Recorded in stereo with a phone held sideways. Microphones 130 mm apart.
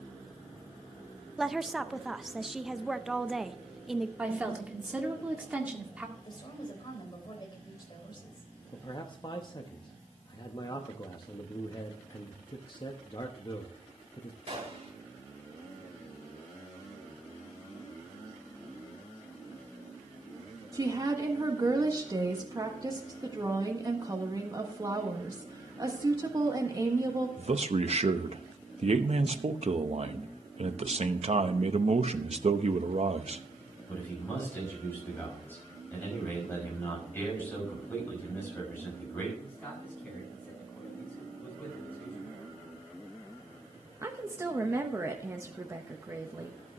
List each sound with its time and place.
1.4 s a woman speaking: 5° right (ahead or behind), 0.6 m
4.2 s a woman speaking: 10° right (ahead or behind), 1.9 m
6.2 s a woman speaking: 35° left (ahead or behind), 3.5 m
8.7 s a man speaking: 35° left (ahead or behind), 0.9 m
14.5 s a gunshot: 50° right (ahead or behind), 3 m
20.7 s a woman speaking: 30° right (ahead or behind), 1.4 m
27.4 s a man speaking: 55° right (ahead or behind), 0.7 m
33.9 s a man speaking: 15° left (ahead or behind), 6 m
39.4 s a man speaking: 10° left (ahead or behind), 7 m
44.0 s a woman speaking: 20° right (ahead or behind), 0.9 m